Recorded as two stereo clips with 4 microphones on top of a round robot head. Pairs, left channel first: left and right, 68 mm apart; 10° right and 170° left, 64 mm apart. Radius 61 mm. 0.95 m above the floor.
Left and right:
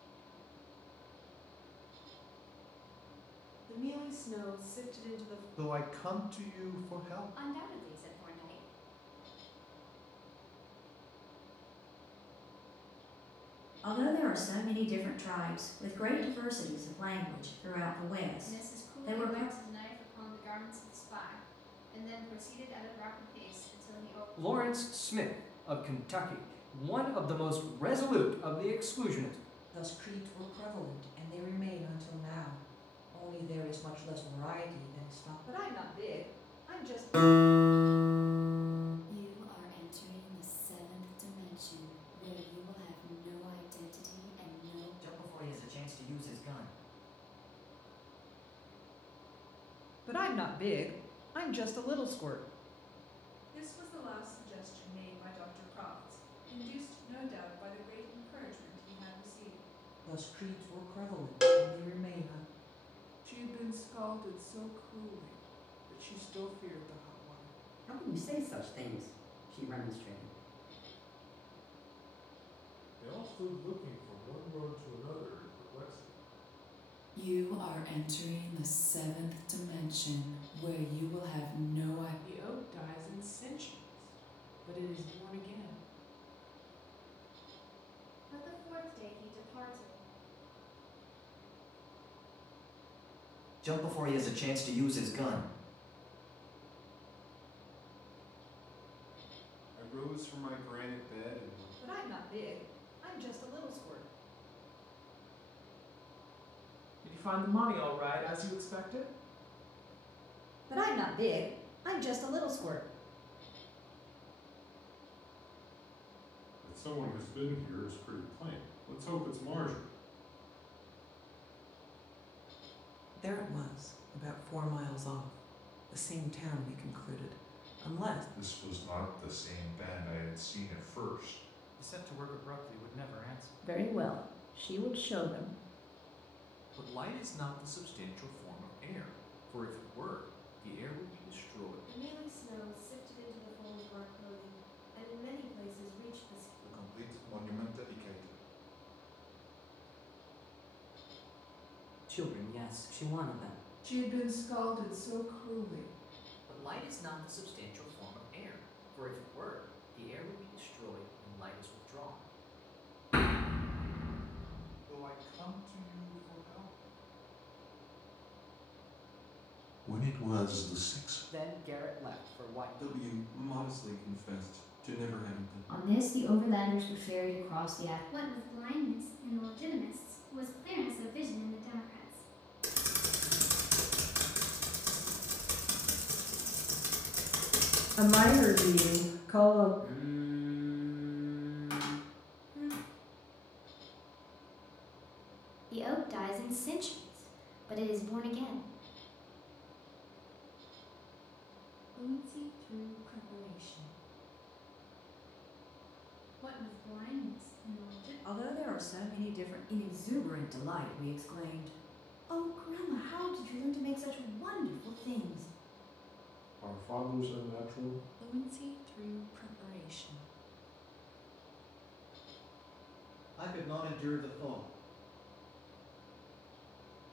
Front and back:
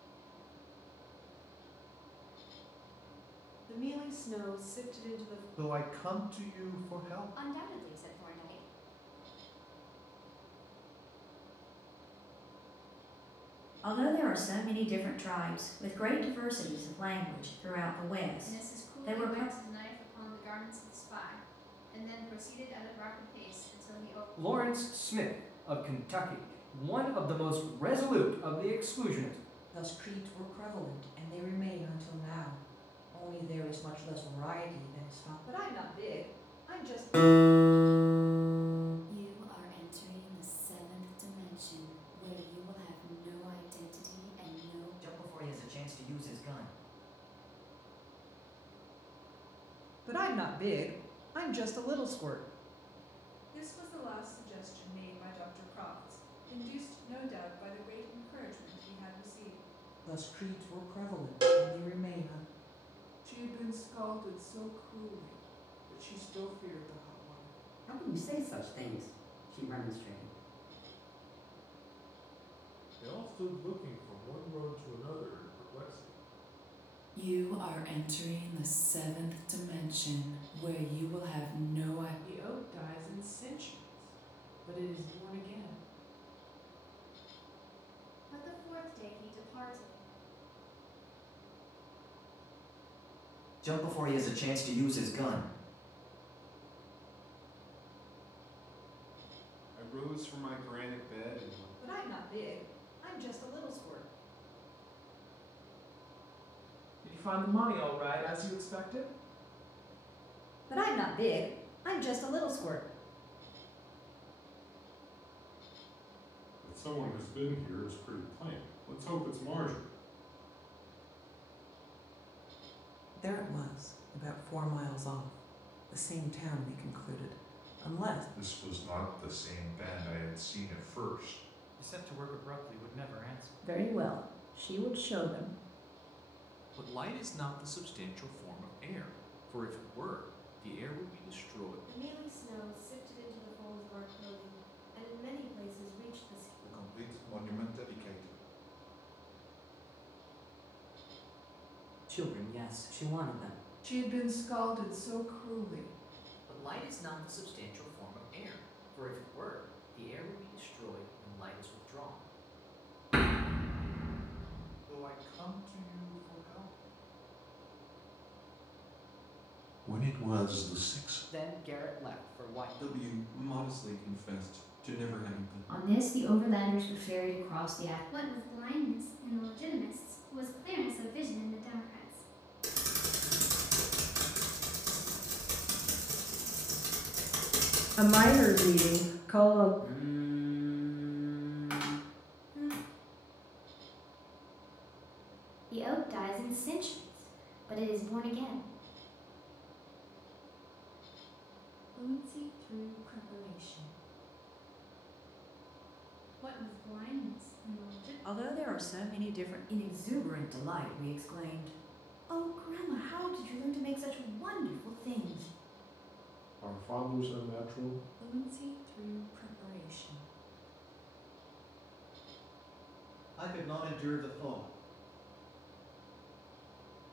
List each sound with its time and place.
3.7 s a woman speaking: 55° left, 1.2 m; by 5.5 s 155° right, 0.8 m
5.6 s a man speaking: 160° right, 0.6 m
7.4 s a woman speaking: 20° left, 0.7 m
13.8 s a woman speaking: 50° left, 1.3 m
18.4 s a woman speaking: 30° left, 1.5 m
24.4 s a man speaking: 170° right, 0.6 m
29.7 s a woman speaking: 30° left, 0.8 m
35.5 s a woman speaking: 5° right, 1.5 m
37.1 s a guitar: 30° left, 0.9 m
39.1 s a woman speaking: 120° left, 0.9 m
45.0 s a man speaking: 95° left, 1.2 m
50.1 s a woman speaking: 145° left, 0.5 m
53.5 s a woman speaking: 15° left, 1.9 m
60.1 s a woman speaking: 20° left, 0.5 m
61.4 s a cowbell: 170° right, 0.6 m
63.2 s a woman speaking: 150° right, 0.5 m
67.9 s a man speaking: 5° right, 1.3 m
73.0 s a man speaking: 45° left, 0.6 m
77.2 s a woman speaking: 110° left, 0.8 m
82.2 s a woman speaking: 160° left, 0.8 m
88.3 s a woman speaking: 25° right, 1.7 m
93.6 s a man speaking: straight ahead, 1.2 m
99.8 s a man speaking: 105° left, 0.9 m
101.8 s a woman speaking: 35° right, 1.0 m
107.0 s a woman speaking: 145° right, 1.1 m
110.7 s a woman speaking: 60° right, 0.6 m
116.6 s a man speaking: 40° left, 1.5 m
123.2 s a woman speaking: straight ahead, 0.6 m
128.3 s a man speaking: 125° left, 1.4 m
131.8 s a man speaking: 125° left, 0.7 m
133.6 s a woman speaking: 150° left, 0.6 m
136.8 s a man speaking: 65° left, 0.6 m
141.9 s a woman speaking: 110° left, 1.3 m
146.6 s a man speaking: 55° right, 0.8 m
152.1 s a man speaking: 135° left, 0.8 m
153.8 s a woman speaking: 70° left, 1.3 m
156.5 s a man speaking: 50° right, 0.9 m
163.1 s an explosion: 95° left, 0.9 m
164.9 s a man speaking: 45° left, 1.6 m
169.9 s a man speaking: 115° left, 0.8 m
171.3 s a man speaking: 85° right, 0.5 m
172.8 s a man speaking: 50° left, 1.2 m
175.7 s a woman speaking: 125° left, 1.5 m
178.1 s a woman speaking: 35° left, 1.5 m
182.6 s typing on a keyboard: 145° right, 0.6 m
188.0 s a woman speaking: 55° left, 0.6 m
189.8 s singing: 10° left, 0.5 m
191.7 s a cupboard door: 95° left, 0.8 m
195.7 s a woman speaking: straight behind, 0.8 m
202.0 s a woman speaking: 145° left, 1.1 m
206.4 s a woman speaking: 115° left, 1.3 m
208.2 s a woman speaking: 70° left, 0.6 m
209.7 s a woman speaking: 110° left, 0.8 m
216.6 s a man speaking: 45° left, 1.0 m
218.2 s a woman speaking: 175° right, 0.6 m
223.4 s a man speaking: 50° left, 1.0 m